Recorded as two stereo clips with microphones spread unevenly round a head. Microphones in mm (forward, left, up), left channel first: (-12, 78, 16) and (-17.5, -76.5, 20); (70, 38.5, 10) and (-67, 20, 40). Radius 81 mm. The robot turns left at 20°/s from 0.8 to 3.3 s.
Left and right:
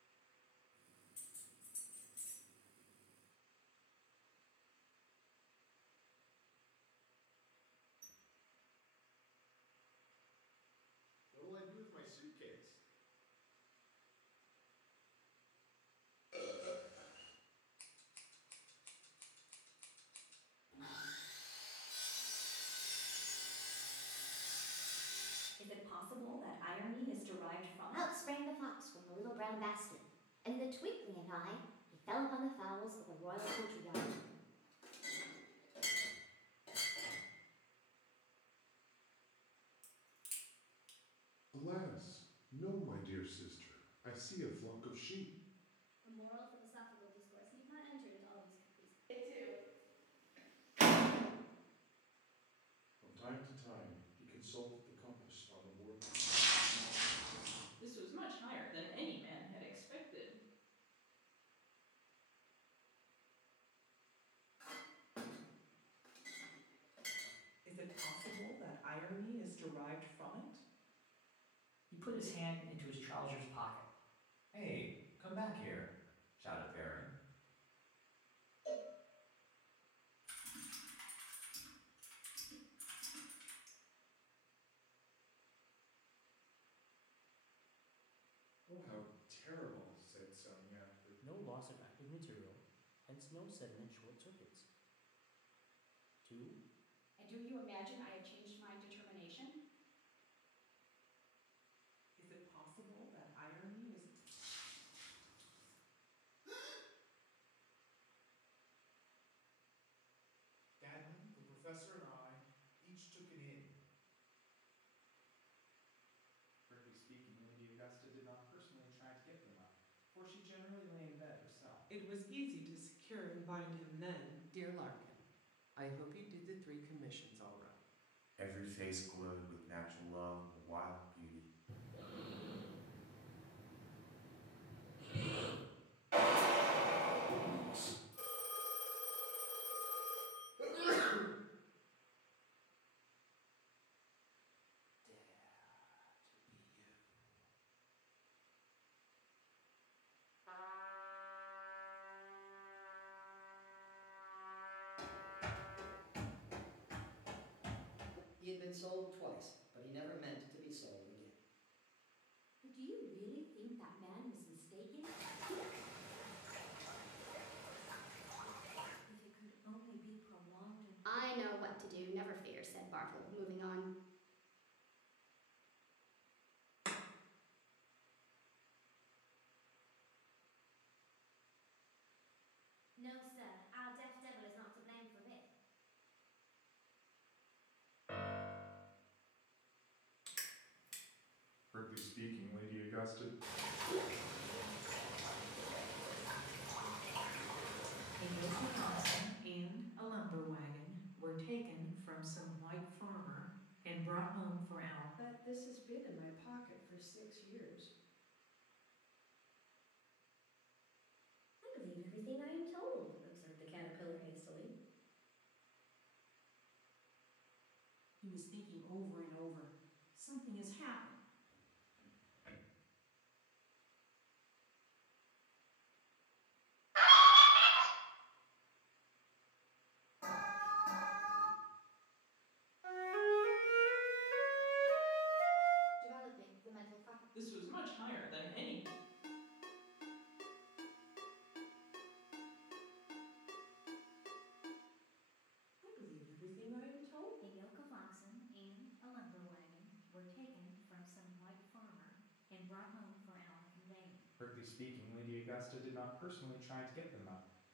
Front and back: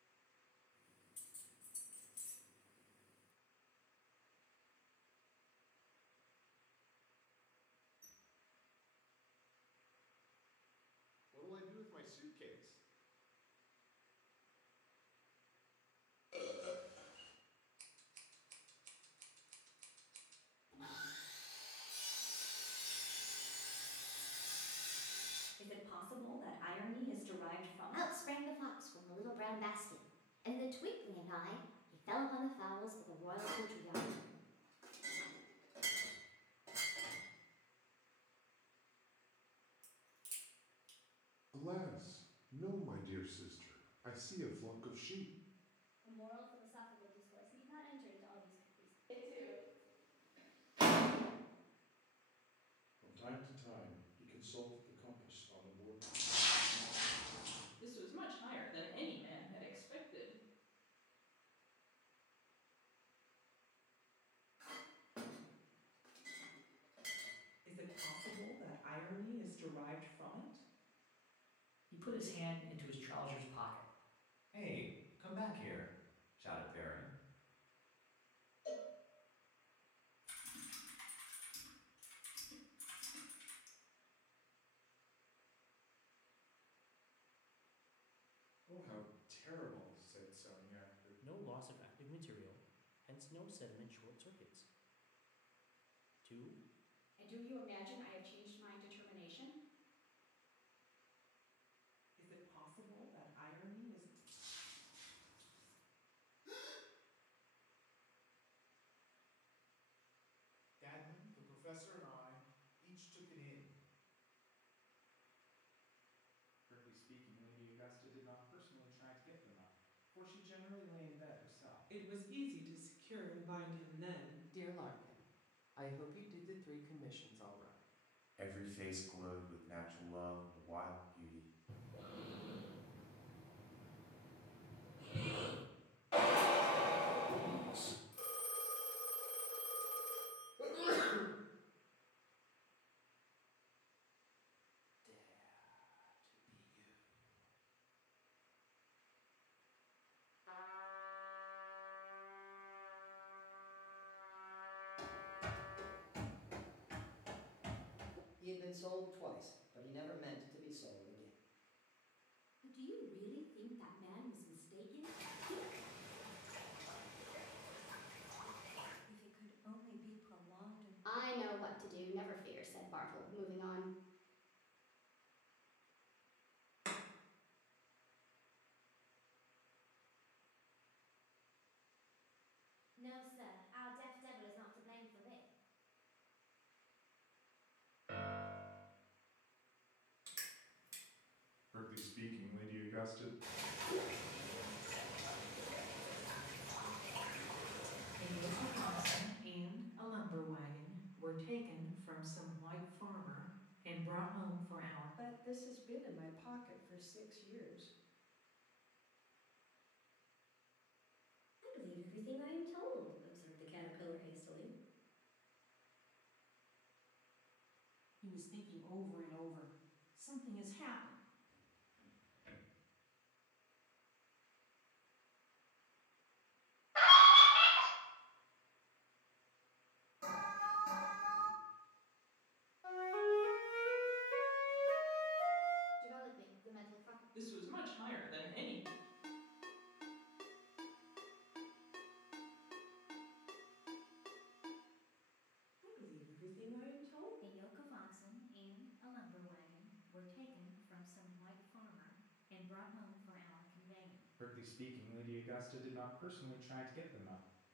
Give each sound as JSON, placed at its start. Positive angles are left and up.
{"t": 1.2, "sound": "keys jangling", "azimuth_deg": 45, "distance_m": 1.4}
{"t": 8.0, "sound": "a squeak", "azimuth_deg": -120, "distance_m": 0.6}
{"t": 11.3, "sound": "a man speaking", "azimuth_deg": 95, "distance_m": 1.1}
{"t": 16.3, "sound": "a bird", "azimuth_deg": 60, "distance_m": 0.9}
{"t": 17.8, "sound": "scissors", "azimuth_deg": 165, "distance_m": 0.7}
{"t": 20.7, "sound": "sawing", "azimuth_deg": 60, "distance_m": 1.2}
{"t": 25.6, "sound": "a woman speaking", "azimuth_deg": -35, "distance_m": 1.9}
{"t": 27.9, "sound": "a woman speaking", "azimuth_deg": 5, "distance_m": 0.7}
{"t": 33.4, "sound": "a clink", "azimuth_deg": 135, "distance_m": 0.8}
{"t": 39.8, "sound": "a crack", "azimuth_deg": 180, "distance_m": 1.2}
{"t": 41.5, "sound": "a man speaking", "azimuth_deg": 120, "distance_m": 0.6}
{"t": 46.0, "sound": "a woman speaking", "azimuth_deg": -65, "distance_m": 1.4}
{"t": 49.1, "sound": "a door slam", "azimuth_deg": -125, "distance_m": 0.5}
{"t": 53.0, "sound": "a man speaking", "azimuth_deg": 0, "distance_m": 1.7}
{"t": 56.0, "sound": "a splash", "azimuth_deg": -55, "distance_m": 0.9}
{"t": 57.8, "sound": "a woman speaking", "azimuth_deg": -50, "distance_m": 0.9}
{"t": 64.6, "sound": "a clink", "azimuth_deg": 160, "distance_m": 0.8}
{"t": 67.7, "sound": "a woman speaking", "azimuth_deg": -135, "distance_m": 1.2}
{"t": 71.9, "sound": "a man speaking", "azimuth_deg": 10, "distance_m": 1.4}
{"t": 74.5, "sound": "a man speaking", "azimuth_deg": 15, "distance_m": 1.9}
{"t": 78.7, "sound": "a cowbell", "azimuth_deg": 30, "distance_m": 1.4}
{"t": 80.2, "sound": "typing on a keyboard", "azimuth_deg": -5, "distance_m": 1.8}
{"t": 83.7, "sound": "a clink", "azimuth_deg": 0, "distance_m": 0.9}
{"t": 88.7, "sound": "a man speaking", "azimuth_deg": 40, "distance_m": 1.2}
{"t": 91.2, "sound": "a man speaking", "azimuth_deg": 25, "distance_m": 0.6}
{"t": 97.2, "sound": "a woman speaking", "azimuth_deg": 0, "distance_m": 2.0}
{"t": 102.2, "sound": "a woman speaking", "azimuth_deg": -125, "distance_m": 1.3}
{"t": 104.2, "sound": "a splash", "azimuth_deg": -135, "distance_m": 1.7}
{"t": 106.5, "sound": "a gasp", "azimuth_deg": -25, "distance_m": 1.0}
{"t": 110.8, "sound": "a man speaking", "azimuth_deg": -40, "distance_m": 2.0}
{"t": 116.7, "sound": "a man speaking", "azimuth_deg": -25, "distance_m": 1.9}
{"t": 121.9, "sound": "a woman speaking", "azimuth_deg": 180, "distance_m": 1.3}
{"t": 124.5, "sound": "a woman speaking", "azimuth_deg": -60, "distance_m": 0.6}
{"t": 128.4, "sound": "a man speaking", "azimuth_deg": -80, "distance_m": 1.1}
{"t": 131.7, "sound": "breathing", "azimuth_deg": -70, "distance_m": 1.8}
{"t": 136.1, "sound": "a drill", "azimuth_deg": -50, "distance_m": 1.7}
{"t": 138.1, "sound": "a phone ringing", "azimuth_deg": 45, "distance_m": 1.3}
{"t": 140.6, "sound": "a sneeze", "azimuth_deg": -60, "distance_m": 1.1}
{"t": 145.0, "sound": "whispering", "azimuth_deg": 15, "distance_m": 1.6}
{"t": 150.5, "sound": "a trumpet", "azimuth_deg": 0, "distance_m": 0.6}
{"t": 155.0, "sound": "running footsteps", "azimuth_deg": -25, "distance_m": 1.7}
{"t": 158.4, "sound": "a man speaking", "azimuth_deg": -60, "distance_m": 1.2}
{"t": 162.6, "sound": "a woman speaking", "azimuth_deg": -5, "distance_m": 0.8}
{"t": 165.0, "sound": "a bird", "azimuth_deg": -165, "distance_m": 1.5}
{"t": 169.1, "sound": "a woman speaking", "azimuth_deg": 90, "distance_m": 1.3}
{"t": 171.1, "sound": "a woman speaking", "azimuth_deg": -60, "distance_m": 0.6}
{"t": 176.8, "sound": "chopping", "azimuth_deg": -145, "distance_m": 1.0}
{"t": 183.0, "sound": "a woman speaking", "azimuth_deg": -100, "distance_m": 0.8}
{"t": 188.1, "sound": "a piano", "azimuth_deg": 165, "distance_m": 0.7}
{"t": 190.3, "sound": "crushing", "azimuth_deg": 175, "distance_m": 1.0}
{"t": 191.7, "sound": "a man speaking", "azimuth_deg": 160, "distance_m": 1.5}
{"t": 193.4, "sound": "a bird", "azimuth_deg": -155, "distance_m": 1.7}
{"t": 198.2, "sound": "a woman speaking", "azimuth_deg": -125, "distance_m": 1.1}
{"t": 205.2, "sound": "a woman speaking", "azimuth_deg": 100, "distance_m": 1.7}
{"t": 211.6, "sound": "a woman speaking", "azimuth_deg": 5, "distance_m": 1.5}
{"t": 218.2, "sound": "a woman speaking", "azimuth_deg": -80, "distance_m": 1.5}
{"t": 221.5, "sound": "a drawer", "azimuth_deg": 170, "distance_m": 2.0}
{"t": 226.9, "sound": "a scream", "azimuth_deg": -75, "distance_m": 1.5}
{"t": 230.2, "sound": "an alarm", "azimuth_deg": 165, "distance_m": 1.7}
{"t": 232.8, "sound": "a flute", "azimuth_deg": -60, "distance_m": 0.6}
{"t": 236.0, "sound": "a woman speaking", "azimuth_deg": -10, "distance_m": 1.2}
{"t": 237.3, "sound": "a woman speaking", "azimuth_deg": 130, "distance_m": 1.9}
{"t": 238.8, "sound": "a ringtone", "azimuth_deg": 100, "distance_m": 0.7}
{"t": 245.8, "sound": "a woman speaking", "azimuth_deg": -160, "distance_m": 1.8}
{"t": 247.4, "sound": "a woman speaking", "azimuth_deg": 30, "distance_m": 0.6}
{"t": 254.4, "sound": "a man speaking", "azimuth_deg": 160, "distance_m": 0.9}